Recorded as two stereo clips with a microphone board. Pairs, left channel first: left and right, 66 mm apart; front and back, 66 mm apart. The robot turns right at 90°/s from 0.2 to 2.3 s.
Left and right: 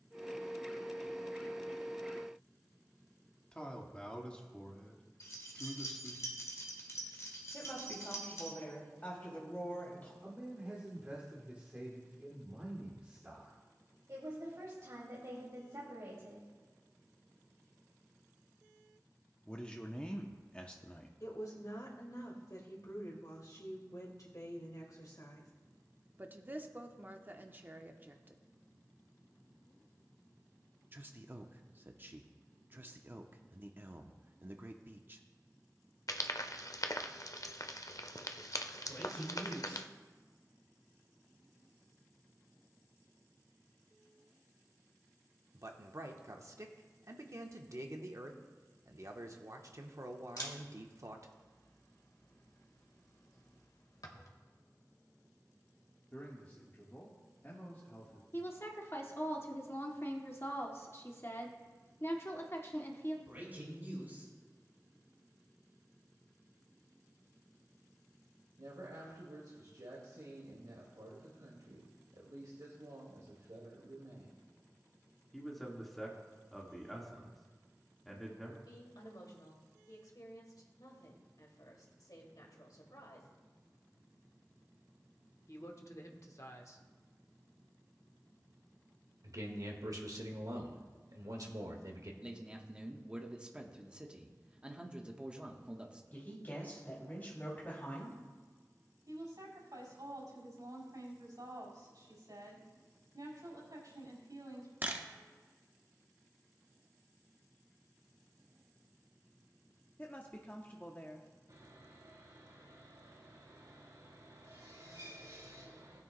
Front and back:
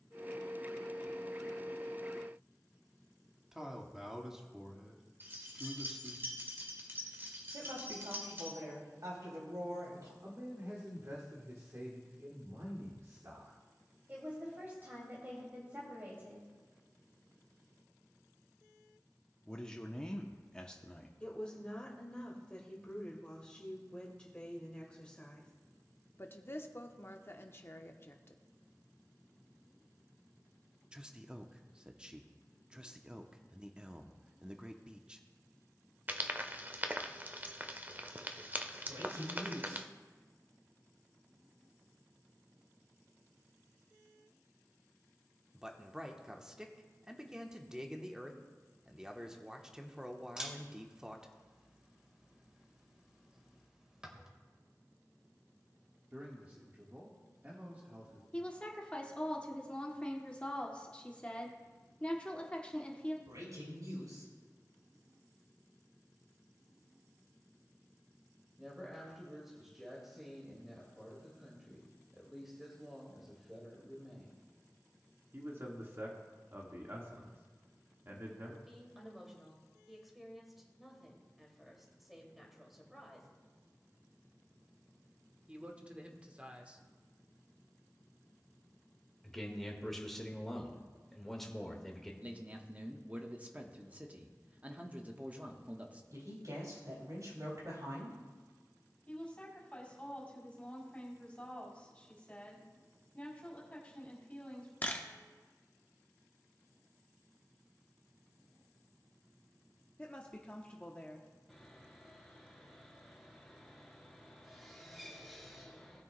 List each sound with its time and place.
3.5 s a man speaking: 115° left, 1.3 m
5.2 s keys jangling: 125° left, 1.5 m
7.5 s a woman speaking: 155° left, 2.5 m
10.2 s a man speaking: 155° right, 1.8 m
14.1 s a woman speaking: 125° right, 2.5 m
19.5 s a man speaking: 50° left, 0.7 m
21.2 s a woman speaking: 75° left, 3 m
26.2 s a woman speaking: 40° right, 0.9 m
30.9 s a man speaking: 115° right, 0.7 m
36.1 s frying: 120° left, 0.5 m
38.9 s a man speaking: 150° left, 4.5 m
45.5 s a man speaking: 100° right, 1.0 m
50.4 s a camera shutter: 100° left, 1.6 m
56.1 s a man speaking: 130° left, 1.3 m
58.3 s a woman speaking: 65° left, 1.6 m
63.2 s a man speaking: 155° right, 5 m
68.6 s a woman speaking: 95° right, 2 m
75.3 s a man speaking: 175° left, 1.3 m
78.7 s a woman speaking: 95° left, 2.5 m
85.5 s a man speaking: 115° left, 1.1 m
89.2 s a man speaking: 85° right, 1.6 m
92.2 s a man speaking: 145° right, 1.0 m
96.1 s a woman speaking: 150° left, 4.5 m
99.1 s a woman speaking: 70° right, 5 m
104.8 s a camera shutter: 45° right, 1.0 m
110.0 s a woman speaking: 50° left, 0.8 m
111.5 s sawing: 90° right, 2.5 m